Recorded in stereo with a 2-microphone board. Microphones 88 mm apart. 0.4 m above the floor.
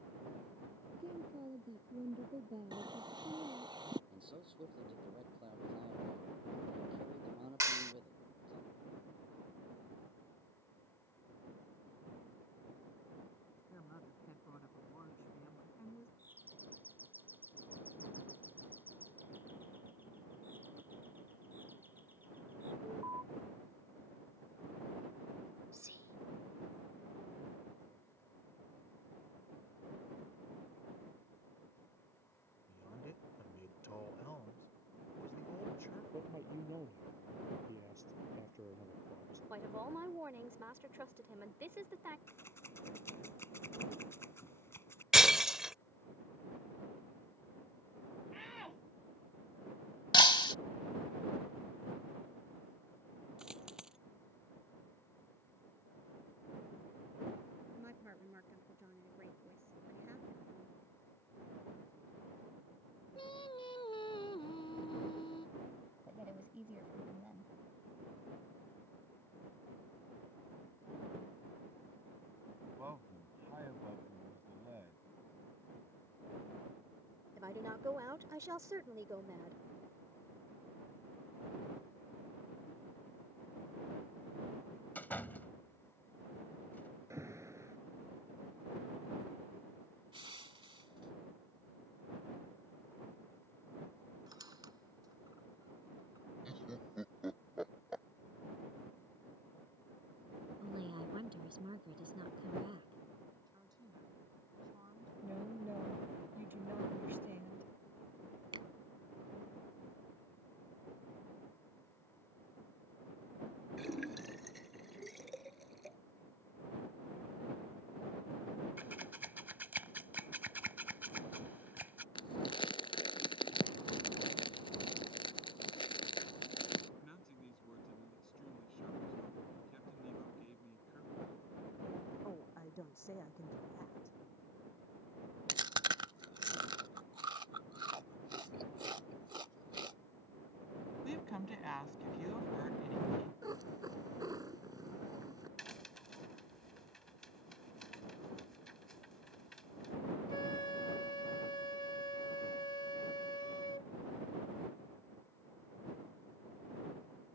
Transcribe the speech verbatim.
Again, follow the wonderful bag of cleanup. And so swiftly did the Red Cloud plow on, and carried the monoplane with it. Their mother had brought up a large family and was See. Beyond it, amid tall elms, was the old church. What might you know here? He asked after another pause. In spite of all my warnings, Master trusted him, and this is the thank. My part, remarked Uncle John in a great voice. I have been. But yet it was easier for him then. Above him, high above him, was the lead. If I do not go out, I shall certainly go mad. Only I wonder as Margaret has not come back. No, no, you do not understand. Pronouncing these words in an extremely sharp tone, Captain Nemo gave me a curveball. Oh, I don't say I can do that. We've come to ask if you have heard anything.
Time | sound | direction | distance
0.9 | a woman speaking | 70° right (ahead or behind) | ?
2.7 | a bird | 55° right (ahead or behind) | ?
4.1 | a man speaking | 85° right | ?
7.6 | a clap | 40° right (ahead or behind) | ?
13.7 | a woman speaking | 25° left (ahead or behind) | ?
16.2 | a doorbell | 20° right (ahead or behind) | ?
22.8 | an alarm | 45° right (ahead or behind) | ?
25.7 | whispering | 35° right (ahead or behind) | ?
32.7 | a man speaking | 30° left (ahead or behind) | ?
36.1 | a man speaking | 35° right (ahead or behind) | ?
39.5 | a woman speaking | 25° right (ahead or behind) | ?
42.3 | scissors | 30° left (ahead or behind) | ?
45.1 | breaking glass | 5° right (ahead or behind) | ?
48.3 | a shout | centre (ahead or behind) | ?
50.1 | breaking glass | 65° left (ahead or behind) | ?
53.4 | a dropped coin | 5° right (ahead or behind) | ?
57.7 | a woman speaking | 30° right (ahead or behind) | ?
63.1 | singing | 80° left | ?
66.1 | a woman speaking | 15° right (ahead or behind) | ?
72.7 | a man speaking | 25° right (ahead or behind) | ?
77.4 | a woman speaking | 40° right (ahead or behind) | ?
85.0 | a door slam | 20° left (ahead or behind) | ?
87.1 | an alarm | 35° right (ahead or behind) | ?
90.1 | crushing | 75° right (ahead or behind) | ?
94.3 | a squeak | 50° right (ahead or behind) | ?
96.5 | laughter | 5° right (ahead or behind) | ?
100.6 | a woman speaking | 70° right (ahead or behind) | ?
103.5 | a woman speaking | 55° right (ahead or behind) | ?
105.2 | a woman speaking | 25° right (ahead or behind) | ?
108.5 | a finger snap | 75° right (ahead or behind) | ?
113.8 | a splash | centre (ahead or behind) | ?
118.8 | scissors | 20° right (ahead or behind) | ?
122.2 | crumpling | 80° left | ?
127.0 | a man speaking | 5° left (ahead or behind) | ?
132.2 | a woman speaking | 30° left (ahead or behind) | ?
135.5 | chewing | 60° right (ahead or behind) | ?
141.0 | a woman speaking | 5° right (ahead or behind) | ?
143.4 | a cat meowing | 45° right (ahead or behind) | ?
145.6 | a crack | 5° left (ahead or behind) | ?
150.3 | a flute | 60° left (ahead or behind) | ?